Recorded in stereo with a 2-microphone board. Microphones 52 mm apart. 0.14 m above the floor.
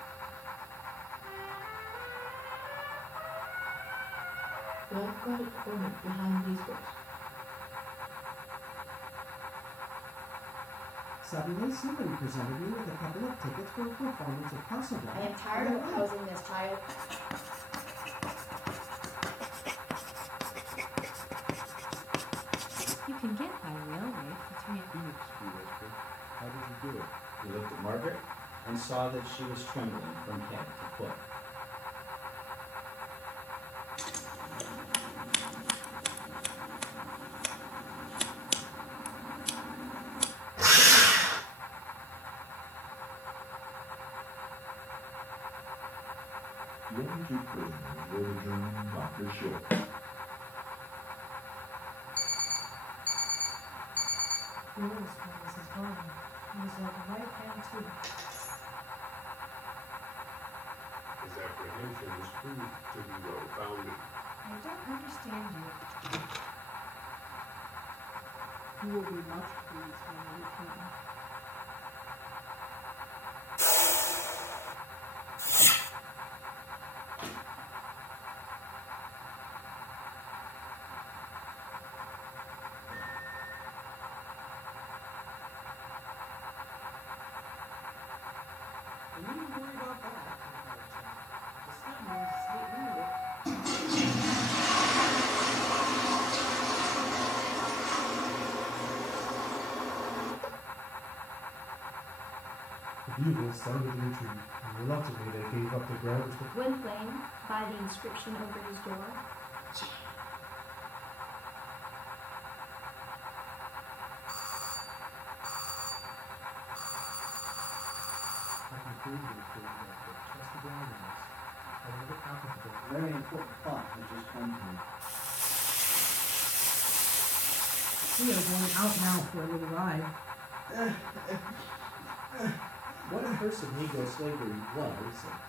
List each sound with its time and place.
1.2 s a trumpet: 70° right (ahead or behind), 5 m
4.9 s a woman speaking: 55° right (ahead or behind), 6 m
11.2 s a man speaking: 65° left (ahead or behind), 2.5 m
15.1 s a woman speaking: 50° right (ahead or behind), 3 m
16.9 s writing: 10° right (ahead or behind), 2 m
19.4 s writing: centre (ahead or behind), 0.6 m
23.1 s a woman speaking: 5° left (ahead or behind), 1.1 m
24.9 s a man speaking: centre (ahead or behind), 2 m
27.4 s a man speaking: 55° right (ahead or behind), 5.5 m
34.0 s scissors: 5° left (ahead or behind), 0.8 m
40.6 s a drill: 75° right (ahead or behind), 7 m
46.9 s a man speaking: 35° right (ahead or behind), 4 m
49.7 s a snare drum: 30° left (ahead or behind), 1.2 m
52.2 s an alarm clock: 30° left (ahead or behind), 1.3 m
54.8 s a woman speaking: 80° right, 5.5 m
58.0 s a dropped coin: 75° right (ahead or behind), 5.5 m
61.2 s a man speaking: 80° right, 7.5 m
64.4 s a woman speaking: 20° right (ahead or behind), 2.5 m
65.8 s a microwave: 10° left (ahead or behind), 0.8 m
68.8 s a woman speaking: 80° right, 6.5 m
73.6 s a whoosh: 55° left (ahead or behind), 0.6 m
77.2 s crushing: 30° right (ahead or behind), 4.5 m
82.9 s a microwave: 75° right (ahead or behind), 6.5 m
89.2 s a woman speaking: 70° right (ahead or behind), 4.5 m
92.1 s a flute: 75° right (ahead or behind), 1.3 m
93.5 s a toilet flushing: 5° left (ahead or behind), 5.5 m
100.4 s a cowbell: 55° left (ahead or behind), 3.5 m
103.1 s a man speaking: 55° left (ahead or behind), 3 m
106.5 s a woman speaking: 30° right (ahead or behind), 2 m
109.7 s whispering: 75° right (ahead or behind), 4.5 m
114.3 s a doorbell: 15° left (ahead or behind), 1.9 m
118.7 s a man speaking: 30° right (ahead or behind), 1.9 m
122.8 s a man speaking: 60° right (ahead or behind), 4.5 m
125.0 s frying: 5° right (ahead or behind), 3 m
128.2 s a woman speaking: 35° right (ahead or behind), 1.6 m
130.7 s crying: 65° right (ahead or behind), 4 m
133.1 s a man speaking: 70° right (ahead or behind), 4 m